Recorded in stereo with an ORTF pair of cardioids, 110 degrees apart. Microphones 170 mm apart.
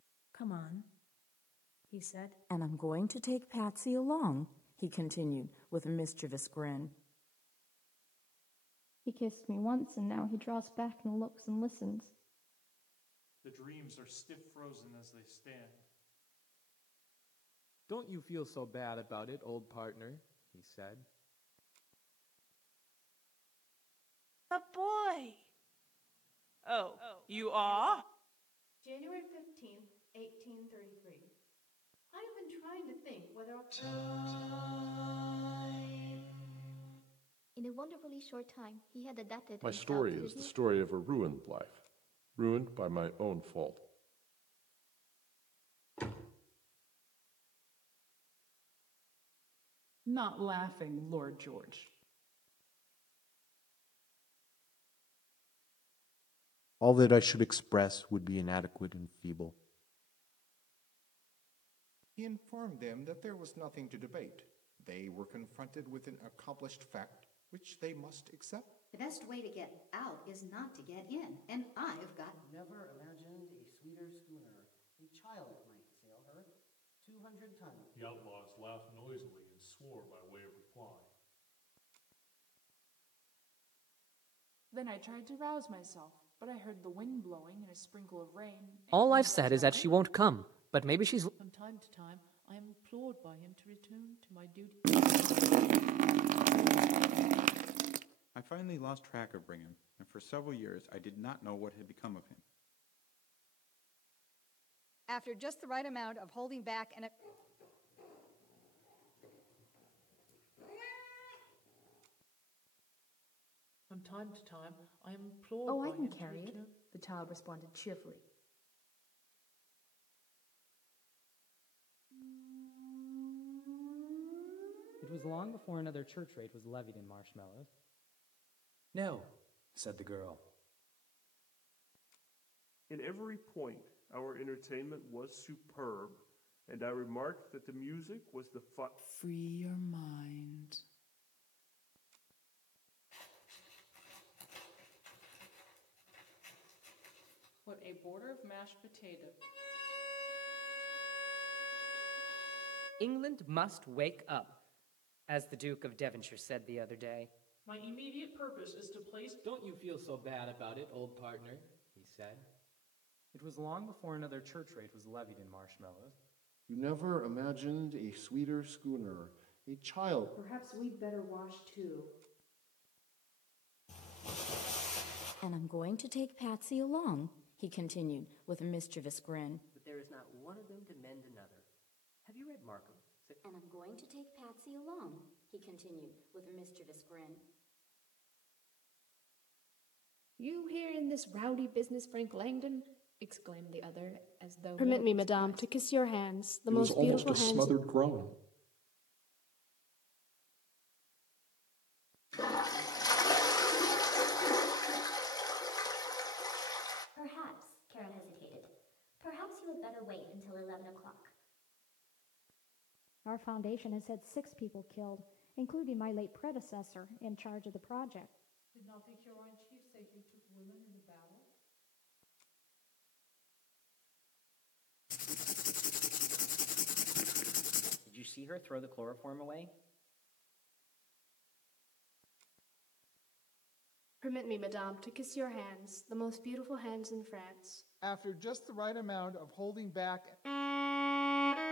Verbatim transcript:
"Come on," he said. "And I'm going to take Patsy along," he continued with a mischievous grin. He kissed me once, and now he draws back and looks and listens. The dreams are stiff frozen as they stand. "Don't you feel so bad about it, old partner," he said. "A boy." Oh, oh you are? January fifteenth, eighteen thirty-three. I have been trying to think whether I'll... Time. In a wonderfully short time, he had adapted... My story is the story of a ruined life, ruined by my own fault. Not laughing, Lord George. All that I should express would be inadequate and feeble. He informed them that there was nothing to debate. They were confronted with an accomplished fact, which they must accept. The best way to get out is not to get in, and I've got... Never imagined a sweeter schooner. A child might sail her. Two hundred tons. The outlaws laughed noisily and swore by way of reply. Then I tried to rouse myself, but I heard the wind blowing and a sprinkle of rain. All I've said is that she won't come, but maybe she's... From time to time, I am implored by him to return to my duty. I finally lost track of Brigham, and for several years I did not know what had become of him. After just the right amount of holding back and a... From time to time, I am implored Oh, I can carry it, the child responded cheerfully. It was long before another church rate was levied in Marshmallows. "No," said the girl. In every point, our entertainment was superb, and I remarked that the music was the fu- Free your mind. Put a border of mashed potato. England must wake up, as the Duke of Devonshire said the other day. My immediate purpose is to place... Don't you feel so bad about it, old partner, he said. It was long before another church rate was levied in Marshmallows. You never imagined a sweeter schooner, a child... Perhaps we'd better wash too. And I'm going to take Patsy along, he continued with a mischievous grin. But there is not one of them to mend another. Have you read Markham? And I'm going to take Patsy along, he continued with a mischievous grin. You here in this rowdy business, Frank Langdon? Exclaimed the other, as though... Permit me, madame, to kiss your hands, the most beautiful hands... It was almost a smothered groan. Perhaps, Carol hesitated. Perhaps you had better wait until eleven o'clock. Our foundation has had six people killed, including my late predecessor in charge of the project. Did not the Huron chief say he took women in the battle? Did you see her throw the chloroform away? Permit me, madame, to kiss your hands, the most beautiful hands in France. After just the right amount of holding back...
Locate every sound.
0.3 s a woman speaking: 65° left, 1.4 m
2.5 s a woman speaking: 15° left, 0.6 m
9.1 s a woman speaking: 10° left, 0.8 m
13.4 s a man speaking: 70° left, 3 m
17.9 s a man speaking: 20° left, 0.7 m
24.5 s laughter: 5° right, 0.5 m
28.8 s a woman speaking: 50° left, 6.5 m
33.7 s singing: 35° left, 9.5 m
37.6 s a woman speaking: 5° left, 1.8 m
39.6 s a man speaking: 35° right, 1.3 m
46.0 s a door slam: 10° left, 3.5 m
50.1 s a woman speaking: 25° right, 2.5 m
56.8 s a man speaking: 25° left, 0.5 m
62.2 s a man speaking: 50° right, 1.8 m
68.9 s a woman speaking: 65° left, 3.5 m
72.4 s a man speaking: 35° left, 9 m
78.0 s a man speaking: 30° left, 7 m
84.7 s a woman speaking: 25° right, 3 m
88.9 s a man speaking: 20° right, 0.5 m
91.4 s a woman speaking: 50° right, 2.5 m
94.8 s a splash: 50° right, 0.8 m
98.3 s a man speaking: 65° left, 0.7 m
105.1 s a woman speaking: 5° left, 0.7 m
107.2 s a cat meowing: 65° left, 6.5 m
113.9 s a woman speaking: 10° left, 5 m
115.7 s a woman speaking: 20° left, 2 m
122.1 s a squeak: 60° right, 1.8 m
125.0 s a man speaking: 30° left, 0.9 m
128.9 s a man speaking: 30° right, 2 m
132.9 s a man speaking: 15° left, 1.9 m
139.0 s a woman speaking: 50° left, 1.3 m
143.1 s scissors: 45° left, 8 m
147.7 s a woman speaking: 60° left, 4 m
149.4 s a violin: 35° left, 3.5 m
153.0 s a man speaking: 65° right, 1.0 m
157.7 s a woman speaking: 55° left, 7 m
159.4 s a man speaking: 40° right, 3 m
163.3 s a man speaking: 20° right, 2.5 m
166.7 s a man speaking: 45° right, 2 m
170.4 s a woman speaking: 60° left, 3.5 m
173.9 s crumpling: 45° left, 9 m
175.4 s a woman speaking: 50° left, 0.9 m
179.7 s a man speaking: 15° left, 4 m
183.4 s a woman speaking: 5° right, 5 m
190.4 s a woman speaking: 35° right, 3 m
194.8 s a woman speaking: 30° left, 0.9 m
196.7 s a man speaking: 45° right, 2.5 m
202.3 s a toilet flushing: 20° left, 1.7 m
207.2 s a woman speaking: 70° left, 9.5 m
213.2 s a woman speaking: 50° left, 0.7 m
218.7 s a woman speaking: 70° left, 8.5 m
225.1 s writing: 55° left, 1.2 m
228.1 s a man speaking: 10° left, 2 m
234.2 s a woman speaking: 5° right, 4 m
238.0 s a woman speaking: 25° left, 1.3 m
240.4 s a violin: 5° left, 0.9 m